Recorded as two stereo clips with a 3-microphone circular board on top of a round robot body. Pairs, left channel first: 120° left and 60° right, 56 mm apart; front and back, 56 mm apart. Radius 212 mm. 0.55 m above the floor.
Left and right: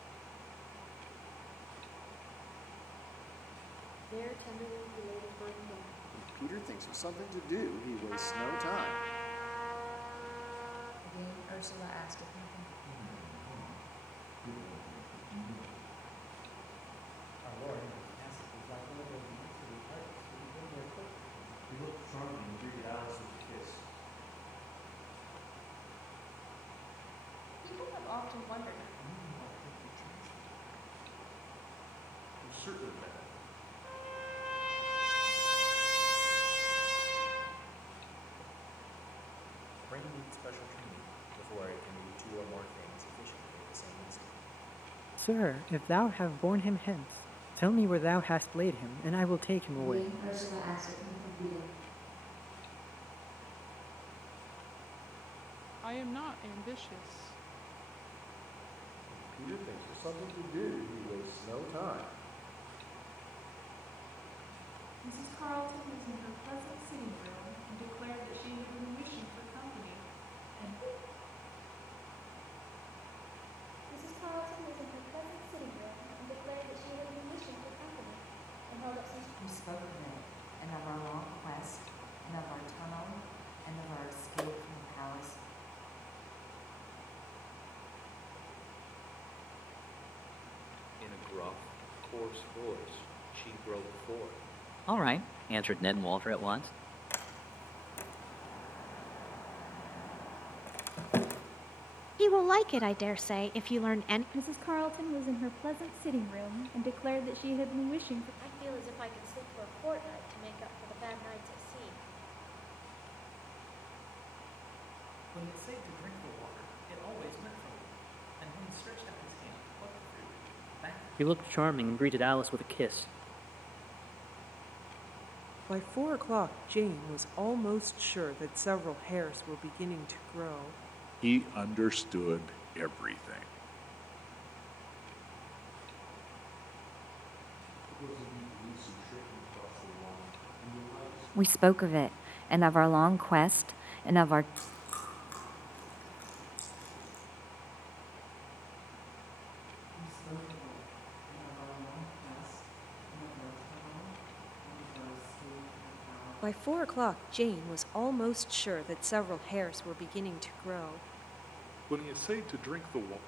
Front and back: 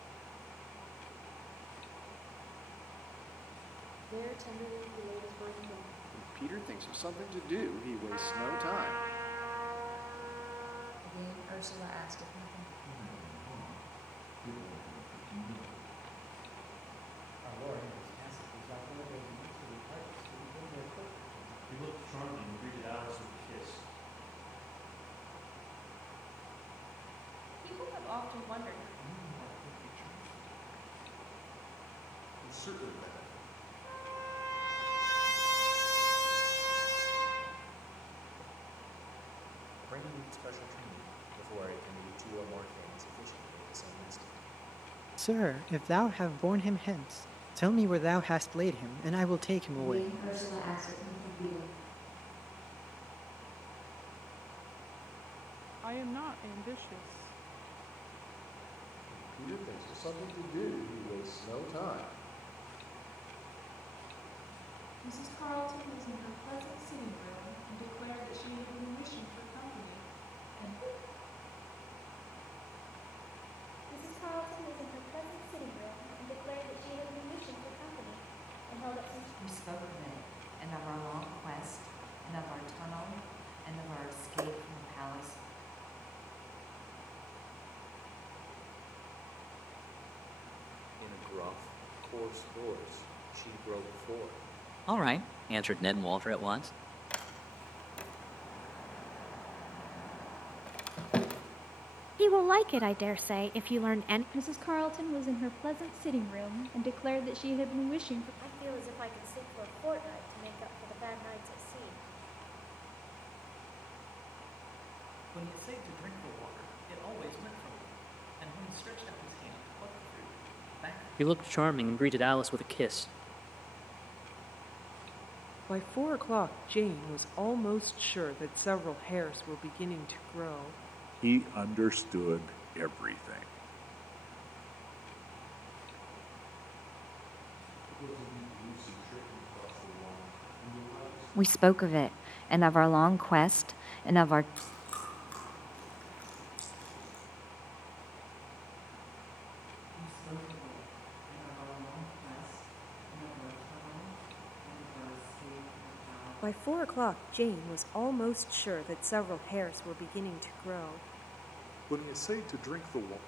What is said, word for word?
There tenderly he laid his burden down. When Peter thinks of something to do, he wastes no time. Again, Ursula asked if nothing. Our Lord asked his disciples whether they would to the purpose to begin their cook. He looked charming and greeted Alice with a kiss. People have often wondered. Well, certainly that. Brain needs special training before it can do two or more things efficiently at the same instant. Sir, if thou have borne him hence, tell me where thou hast laid him, and I will take him away. Ursula asked him from Peter. I am not ambitious. Peter thinks of something to do, he wastes no time. Missus Carleton was in her pleasant sitting room and declared that she had been wishing for company. And Missus Carleton was in her pleasant sitting room and declared that she had been wishing for company, and held up some. We spoke of it, and of our long quest, and of our tunnel, and of our escape from the palace. In a gruff, coarse voice, she broke forth. All right, answered Ned and Walter at once. He will like it, I dare say, if you learn any... Missus Carleton was in her pleasant sitting room and declared that she had been wishing for... I feel as if I could sleep for a fortnight to make up for the bad nights at sea. When he said to drink the water, it always meant for him. And when he stretched out his hand, what the food? Back... He looked charming and greeted Alice with a kiss. By four o'clock, Jane was almost sure that several hairs were beginning to grow. He understood everything. We spoke of it, and of our long quest, and of our... By four o'clock, Jane was almost sure that several hairs were beginning to grow. When he essayed to drink the water...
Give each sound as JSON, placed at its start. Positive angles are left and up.
{"t": 4.1, "sound": "a woman speaking", "azimuth_deg": 180, "distance_m": 2.5}
{"t": 6.1, "sound": "a man speaking", "azimuth_deg": 115, "distance_m": 2.0}
{"t": 8.1, "sound": "a trumpet", "azimuth_deg": -155, "distance_m": 3.5}
{"t": 11.0, "sound": "a woman speaking", "azimuth_deg": 150, "distance_m": 4.5}
{"t": 12.8, "sound": "a man speaking", "azimuth_deg": -90, "distance_m": 8.5}
{"t": 17.4, "sound": "a man speaking", "azimuth_deg": 150, "distance_m": 5.5}
{"t": 21.7, "sound": "a man speaking", "azimuth_deg": 100, "distance_m": 6.0}
{"t": 27.6, "sound": "a woman speaking", "azimuth_deg": 125, "distance_m": 6.0}
{"t": 29.0, "sound": "a man speaking", "azimuth_deg": 115, "distance_m": 10.0}
{"t": 32.4, "sound": "a man speaking", "azimuth_deg": -5, "distance_m": 6.5}
{"t": 33.8, "sound": "a trumpet", "azimuth_deg": 15, "distance_m": 9.0}
{"t": 39.8, "sound": "a man speaking", "azimuth_deg": 165, "distance_m": 4.5}
{"t": 45.2, "sound": "a man speaking", "azimuth_deg": 95, "distance_m": 0.8}
{"t": 49.8, "sound": "a woman speaking", "azimuth_deg": -40, "distance_m": 9.5}
{"t": 55.8, "sound": "a woman speaking", "azimuth_deg": -155, "distance_m": 1.0}
{"t": 59.1, "sound": "a man speaking", "azimuth_deg": -10, "distance_m": 3.0}
{"t": 65.0, "sound": "a woman speaking", "azimuth_deg": -5, "distance_m": 9.5}
{"t": 70.8, "sound": "a cowbell", "azimuth_deg": 130, "distance_m": 6.0}
{"t": 73.9, "sound": "a woman speaking", "azimuth_deg": -55, "distance_m": 4.0}
{"t": 79.4, "sound": "a woman speaking", "azimuth_deg": 95, "distance_m": 7.5}
{"t": 84.4, "sound": "a thud", "azimuth_deg": -150, "distance_m": 1.2}
{"t": 91.0, "sound": "a man speaking", "azimuth_deg": -175, "distance_m": 3.0}
{"t": 94.9, "sound": "a man speaking", "azimuth_deg": 85, "distance_m": 0.9}
{"t": 97.1, "sound": "a sliding door", "azimuth_deg": 70, "distance_m": 1.5}
{"t": 102.2, "sound": "a woman speaking", "azimuth_deg": 175, "distance_m": 0.8}
{"t": 104.3, "sound": "a woman speaking", "azimuth_deg": -110, "distance_m": 1.4}
{"t": 108.4, "sound": "a woman speaking", "azimuth_deg": -135, "distance_m": 4.0}
{"t": 115.3, "sound": "a man speaking", "azimuth_deg": -120, "distance_m": 6.0}
{"t": 121.2, "sound": "a man speaking", "azimuth_deg": -95, "distance_m": 0.7}
{"t": 125.7, "sound": "a woman speaking", "azimuth_deg": -45, "distance_m": 1.4}
{"t": 131.2, "sound": "a man speaking", "azimuth_deg": -155, "distance_m": 0.9}
{"t": 137.9, "sound": "a man speaking", "azimuth_deg": 45, "distance_m": 8.5}
{"t": 141.3, "sound": "a woman speaking", "azimuth_deg": -50, "distance_m": 0.6}
{"t": 144.6, "sound": "chewing", "azimuth_deg": 60, "distance_m": 9.0}
{"t": 149.9, "sound": "a woman speaking", "azimuth_deg": 125, "distance_m": 8.5}
{"t": 156.4, "sound": "a woman speaking", "azimuth_deg": 40, "distance_m": 1.1}
{"t": 161.9, "sound": "a man speaking", "azimuth_deg": 5, "distance_m": 1.8}